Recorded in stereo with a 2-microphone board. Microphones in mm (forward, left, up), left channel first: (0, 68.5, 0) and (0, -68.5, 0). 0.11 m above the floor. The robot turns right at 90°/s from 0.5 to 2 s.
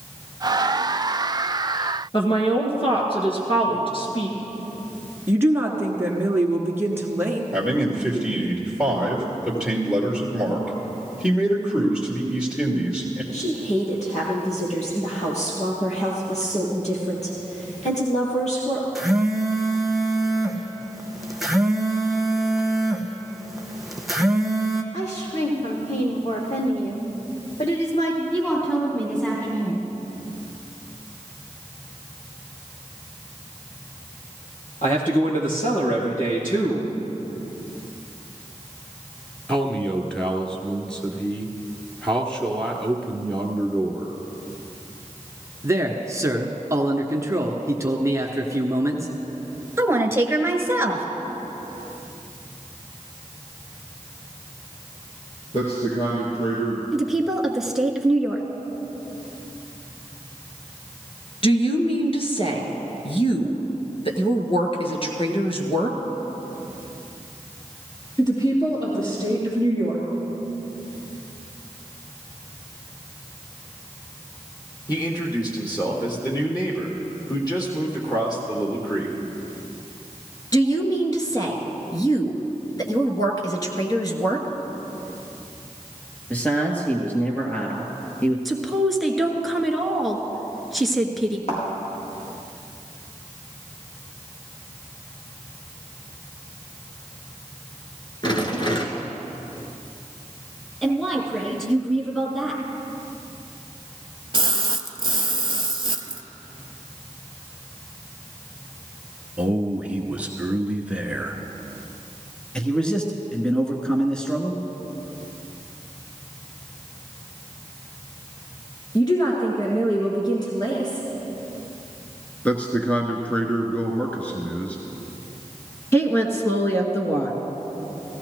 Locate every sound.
2.1 s a woman speaking: 40° left (ahead or behind), 1.7 m
5.3 s a woman speaking: 15° right (ahead or behind), 1.2 m
7.5 s a man speaking: centre (ahead or behind), 2.5 m
13.3 s a woman speaking: 55° left (ahead or behind), 3 m
18.9 s a phone buzzing: centre (ahead or behind), 1.2 m
24.9 s a woman speaking: 55° left (ahead or behind), 4.5 m
28.3 s a woman speaking: 10° left (ahead or behind), 3 m
34.8 s a man speaking: 65° left (ahead or behind), 3.5 m
39.5 s a man speaking: 5° left (ahead or behind), 1.4 m
45.6 s a man speaking: 20° right (ahead or behind), 1.2 m
49.8 s a woman speaking: 20° right (ahead or behind), 1.4 m
55.5 s a man speaking: 50° left (ahead or behind), 2.5 m
56.9 s a woman speaking: centre (ahead or behind), 1.2 m
61.4 s a woman speaking: 45° left (ahead or behind), 1.6 m
68.2 s a woman speaking: 35° left (ahead or behind), 2.5 m
74.9 s a man speaking: 30° left (ahead or behind), 3.5 m
80.5 s a woman speaking: 25° left (ahead or behind), 1.5 m
86.3 s a man speaking: 10° left (ahead or behind), 2.0 m
88.5 s a woman speaking: centre (ahead or behind), 1.3 m
91.5 s a thud: 55° left (ahead or behind), 5 m
98.2 s a rattle: 35° left (ahead or behind), 1.3 m
100.8 s a woman speaking: 5° left (ahead or behind), 3 m
104.3 s a splash: 35° right (ahead or behind), 0.6 m
109.4 s a man speaking: 10° right (ahead or behind), 1.1 m
112.5 s a man speaking: 5° left (ahead or behind), 1.2 m
119.0 s a woman speaking: 30° left (ahead or behind), 1.7 m
122.5 s a man speaking: 10° left (ahead or behind), 1.1 m
125.9 s a woman speaking: 20° left (ahead or behind), 1.5 m